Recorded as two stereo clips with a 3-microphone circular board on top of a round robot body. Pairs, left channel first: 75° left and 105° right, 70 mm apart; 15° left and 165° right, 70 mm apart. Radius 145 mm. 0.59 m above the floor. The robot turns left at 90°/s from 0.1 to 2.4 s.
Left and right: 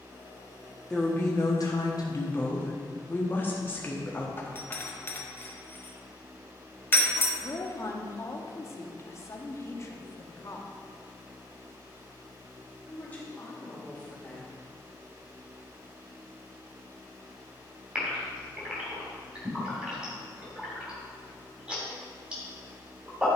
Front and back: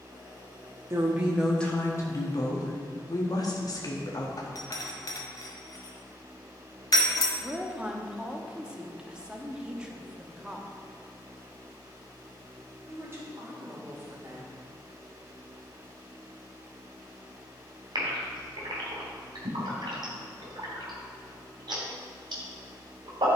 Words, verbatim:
There will be no time to do both. We must escape out. Whereupon Paul conceived a sudden hatred for the cock. We were too honorable for them.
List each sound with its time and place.
0.9 s a woman speaking: 155° left, 1.4 m; by 4.3 s 20° left, 1.4 m
4.4 s a doorbell: 20° left, 1.7 m
7.4 s a woman speaking: 120° left, 1.4 m
12.9 s a woman speaking: 145° left, 3 m
17.9 s a gasp: straight behind, 2.5 m